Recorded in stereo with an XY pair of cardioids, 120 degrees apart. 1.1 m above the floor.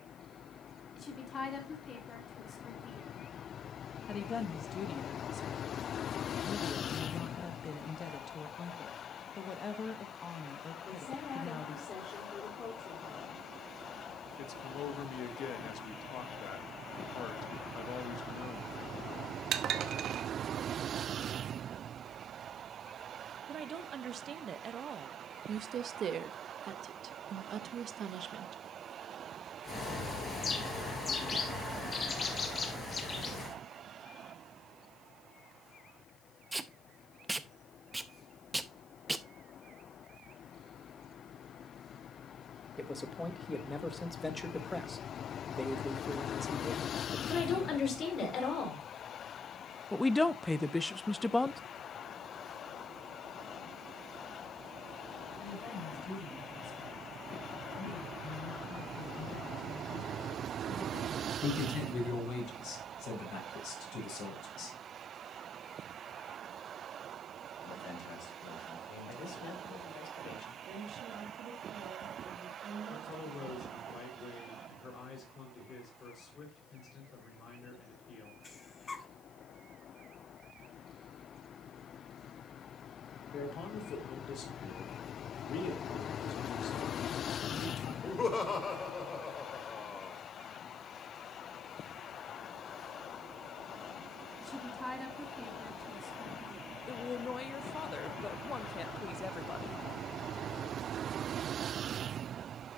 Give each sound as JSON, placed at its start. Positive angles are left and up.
{"t": 0.9, "sound": "a woman speaking", "azimuth_deg": 40, "distance_m": 3.5}
{"t": 4.1, "sound": "a woman speaking", "azimuth_deg": 40, "distance_m": 1.0}
{"t": 10.8, "sound": "a woman speaking", "azimuth_deg": 50, "distance_m": 3.5}
{"t": 14.4, "sound": "a man speaking", "azimuth_deg": 65, "distance_m": 1.1}
{"t": 19.5, "sound": "dishes clattering", "azimuth_deg": -60, "distance_m": 0.9}
{"t": 23.5, "sound": "a woman speaking", "azimuth_deg": -45, "distance_m": 0.9}
{"t": 25.5, "sound": "a woman speaking", "azimuth_deg": -50, "distance_m": 0.9}
{"t": 29.6, "sound": "a bird", "azimuth_deg": 35, "distance_m": 3.0}
{"t": 36.5, "sound": "tape being pulled", "azimuth_deg": -10, "distance_m": 0.7}
{"t": 42.8, "sound": "a man speaking", "azimuth_deg": 15, "distance_m": 1.6}
{"t": 47.3, "sound": "a woman speaking", "azimuth_deg": 50, "distance_m": 4.5}
{"t": 49.9, "sound": "a woman speaking", "azimuth_deg": 15, "distance_m": 0.5}
{"t": 55.4, "sound": "a woman speaking", "azimuth_deg": 50, "distance_m": 6.0}
{"t": 61.4, "sound": "a man speaking", "azimuth_deg": 70, "distance_m": 4.5}
{"t": 67.6, "sound": "a man speaking", "azimuth_deg": 60, "distance_m": 4.5}
{"t": 69.1, "sound": "a man speaking", "azimuth_deg": 70, "distance_m": 3.5}
{"t": 70.7, "sound": "a woman speaking", "azimuth_deg": -60, "distance_m": 2.5}
{"t": 72.9, "sound": "a man speaking", "azimuth_deg": 40, "distance_m": 4.0}
{"t": 78.4, "sound": "breathing", "azimuth_deg": 30, "distance_m": 1.7}
{"t": 83.3, "sound": "a man speaking", "azimuth_deg": 60, "distance_m": 3.5}
{"t": 88.0, "sound": "laughter", "azimuth_deg": 35, "distance_m": 4.0}
{"t": 94.4, "sound": "a woman speaking", "azimuth_deg": 0, "distance_m": 3.0}
{"t": 96.9, "sound": "a woman speaking", "azimuth_deg": 35, "distance_m": 0.8}